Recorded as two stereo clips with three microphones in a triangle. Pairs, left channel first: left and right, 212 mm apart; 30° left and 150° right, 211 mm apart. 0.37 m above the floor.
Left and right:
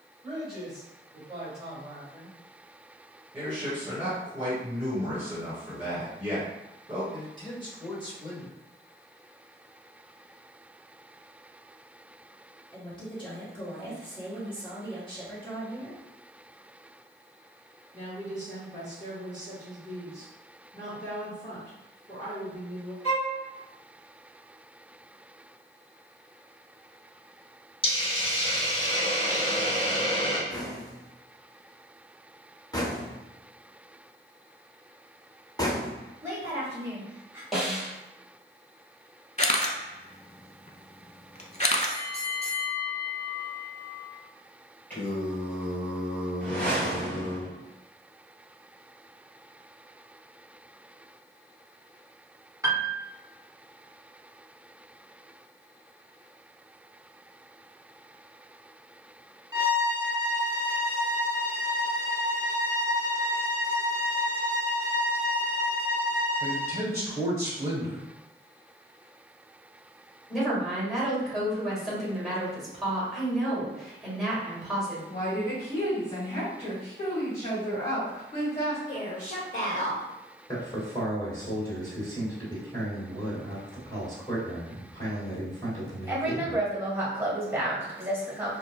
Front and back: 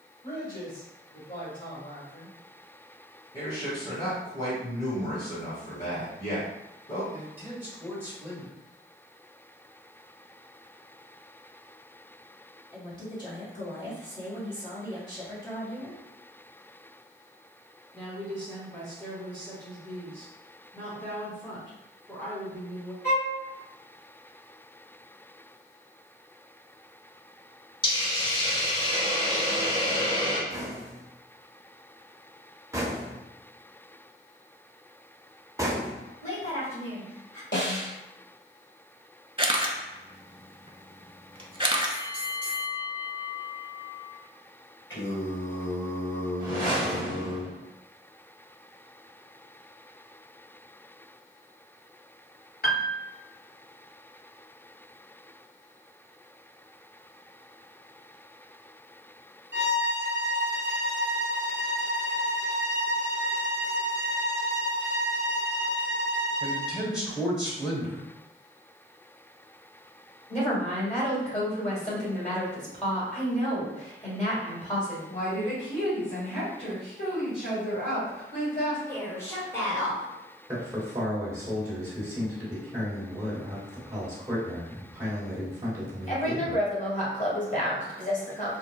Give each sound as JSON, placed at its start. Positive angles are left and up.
{"t": 0.2, "sound": "a man speaking", "azimuth_deg": -5, "distance_m": 1.8}
{"t": 3.3, "sound": "a man speaking", "azimuth_deg": -20, "distance_m": 2.0}
{"t": 7.1, "sound": "a man speaking", "azimuth_deg": 140, "distance_m": 1.0}
{"t": 12.7, "sound": "a woman speaking", "azimuth_deg": 65, "distance_m": 1.4}
{"t": 17.9, "sound": "a woman speaking", "azimuth_deg": 110, "distance_m": 1.3}
{"t": 23.0, "sound": "a violin", "azimuth_deg": 40, "distance_m": 2.0}
{"t": 27.8, "sound": "a hiss", "azimuth_deg": 65, "distance_m": 1.0}
{"t": 30.5, "sound": "knocking", "azimuth_deg": 150, "distance_m": 0.6}
{"t": 36.2, "sound": "a woman speaking", "azimuth_deg": -15, "distance_m": 1.9}
{"t": 37.5, "sound": "a snare drum", "azimuth_deg": 0, "distance_m": 1.4}
{"t": 39.4, "sound": "a camera shutter", "azimuth_deg": 150, "distance_m": 0.5}
{"t": 41.9, "sound": "a bell", "azimuth_deg": 20, "distance_m": 1.7}
{"t": 44.9, "sound": "singing", "azimuth_deg": 5, "distance_m": 1.9}
{"t": 46.4, "sound": "a whoosh", "azimuth_deg": 20, "distance_m": 1.4}
{"t": 52.6, "sound": "a piano", "azimuth_deg": -15, "distance_m": 0.8}
{"t": 59.5, "sound": "a violin", "azimuth_deg": -160, "distance_m": 1.1}
{"t": 66.4, "sound": "a man speaking", "azimuth_deg": -25, "distance_m": 1.2}
{"t": 70.3, "sound": "a woman speaking", "azimuth_deg": 0, "distance_m": 1.7}
{"t": 75.1, "sound": "a woman speaking", "azimuth_deg": 40, "distance_m": 1.9}
{"t": 78.9, "sound": "a woman speaking", "azimuth_deg": 95, "distance_m": 1.5}
{"t": 80.5, "sound": "a man speaking", "azimuth_deg": 145, "distance_m": 1.8}
{"t": 86.1, "sound": "a woman speaking", "azimuth_deg": -15, "distance_m": 1.3}